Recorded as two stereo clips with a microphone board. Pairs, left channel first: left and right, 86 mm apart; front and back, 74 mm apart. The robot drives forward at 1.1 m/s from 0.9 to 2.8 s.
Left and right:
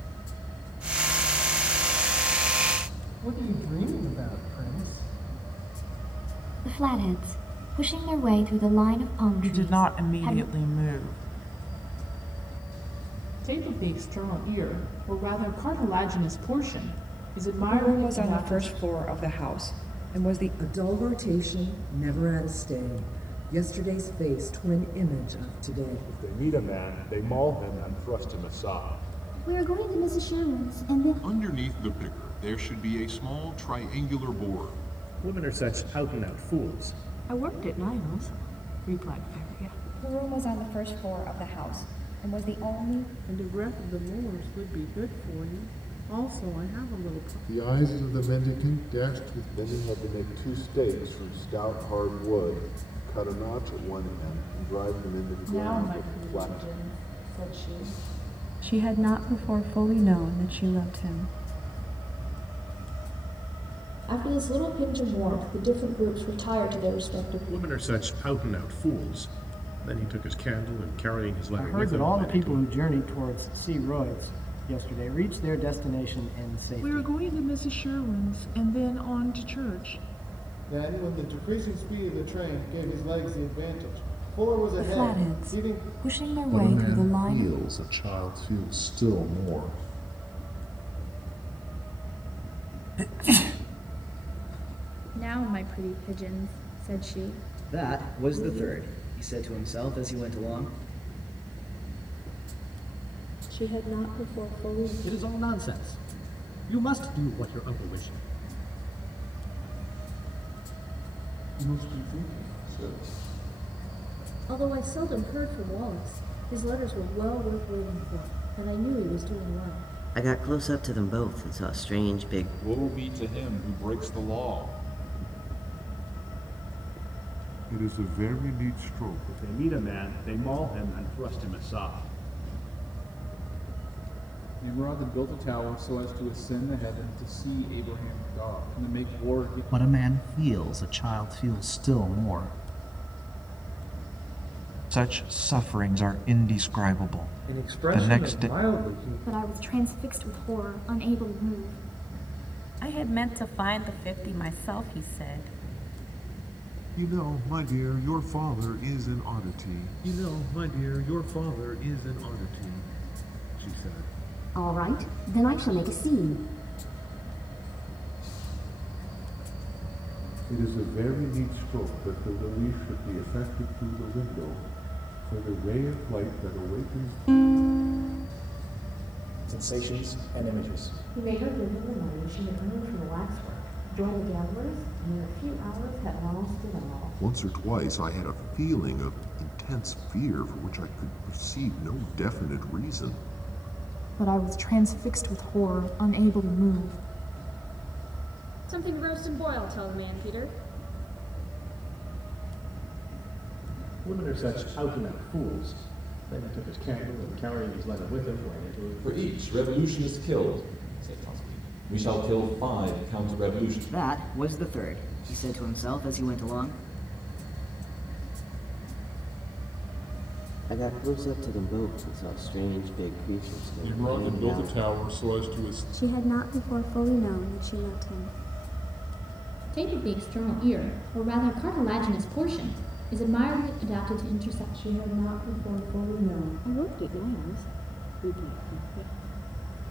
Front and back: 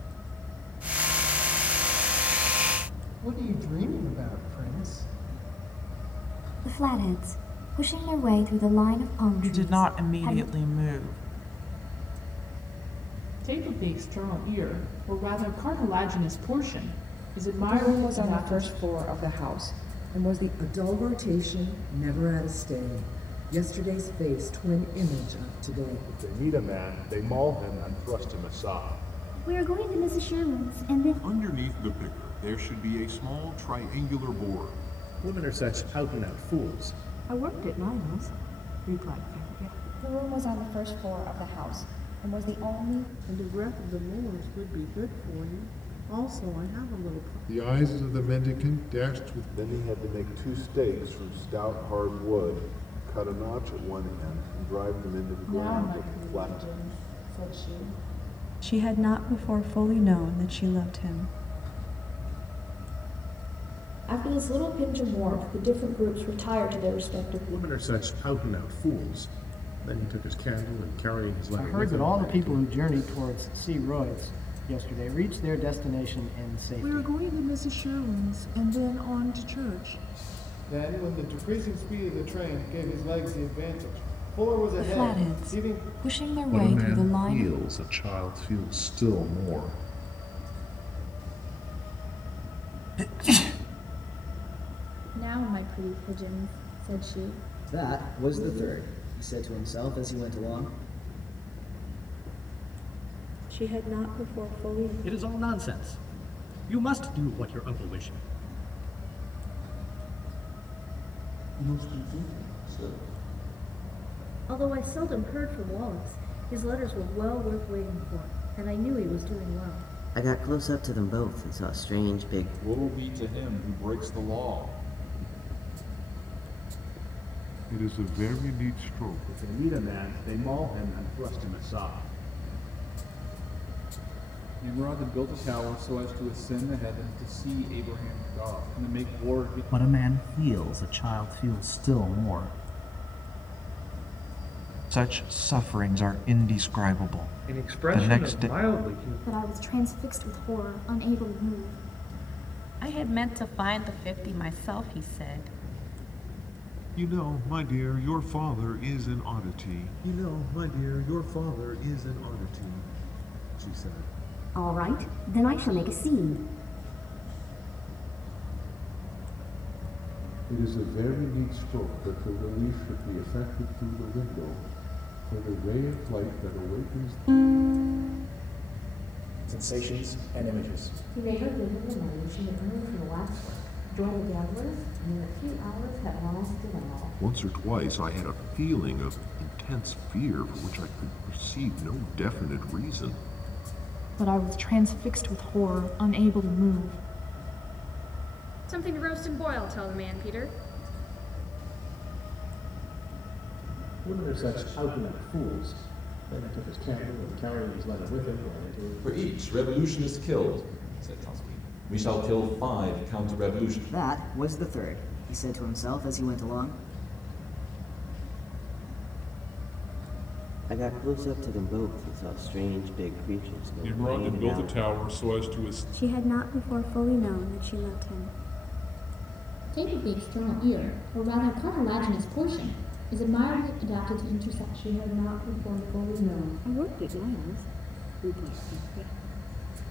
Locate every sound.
3.2 s a woman speaking: 160° right, 8 m
6.7 s a woman speaking: 25° right, 1.7 m
9.4 s a woman speaking: 100° left, 1.0 m
13.4 s a woman speaking: 140° right, 5 m
17.7 s a woman speaking: 175° left, 3.5 m
20.6 s a woman speaking: 140° right, 3.5 m
26.1 s a man speaking: 140° left, 5 m
29.5 s a woman speaking: 60° left, 2.5 m
31.2 s a man speaking: 165° left, 1.9 m
35.2 s a man speaking: 145° right, 3 m
37.3 s a woman speaking: 170° left, 2 m
40.0 s a woman speaking: 150° left, 5 m
43.3 s a woman speaking: 155° right, 2.5 m
47.5 s a man speaking: 90° left, 2.5 m
49.6 s a man speaking: 135° left, 5 m
55.5 s a woman speaking: 20° right, 7 m
58.6 s a woman speaking: 85° right, 1.2 m
64.1 s a woman speaking: 115° right, 7 m
67.5 s a man speaking: 5° right, 2.5 m
71.6 s a man speaking: 45° left, 1.7 m
76.8 s a woman speaking: 160° left, 2.0 m
80.7 s a man speaking: 60° right, 6 m
84.8 s a woman speaking: 80° right, 1.5 m
86.5 s a man speaking: 105° right, 3 m
93.0 s a sneeze: 110° right, 1.3 m
95.2 s a woman speaking: 175° right, 3 m
97.7 s a man speaking: 10° right, 4 m
103.5 s a woman speaking: 120° left, 5 m
105.0 s a man speaking: 90° left, 2 m
111.6 s a man speaking: 45° right, 7 m
114.5 s a woman speaking: 110° right, 3 m
120.2 s a man speaking: 5° left, 2.0 m
122.6 s a man speaking: 175° right, 5 m
127.7 s a man speaking: 55° right, 1.3 m
129.3 s a man speaking: straight behind, 2.5 m
134.6 s a man speaking: 130° left, 3.5 m
139.7 s a man speaking: 5° left, 1.1 m
144.9 s a man speaking: 140° right, 1.0 m
147.5 s a man speaking: 110° right, 3.5 m
149.3 s a woman speaking: 25° right, 2 m
152.8 s a woman speaking: 55° left, 1.5 m
157.0 s a man speaking: 75° right, 1.3 m
160.0 s a man speaking: 20° left, 2.5 m
164.6 s a woman speaking: 45° left, 2.5 m
170.5 s a man speaking: 25° right, 6 m
177.3 s a guitar: 175° right, 3.5 m
179.5 s a man speaking: 135° right, 7 m
181.2 s a woman speaking: 50° right, 10 m
187.2 s a man speaking: 55° left, 1.8 m
194.2 s a woman speaking: 65° left, 1.8 m
198.7 s a woman speaking: 95° right, 2.5 m
204.1 s a man speaking: 15° right, 6.5 m
209.0 s a man speaking: 95° right, 10 m
213.9 s a man speaking: 25° left, 1.7 m
220.7 s a man speaking: 125° left, 4.5 m
223.8 s a man speaking: 90° right, 3.5 m
225.9 s a woman speaking: 50° left, 2 m
229.7 s a woman speaking: 10° right, 8.5 m
234.7 s a woman speaking: 75° right, 7 m
236.7 s a woman speaking: 115° left, 5.5 m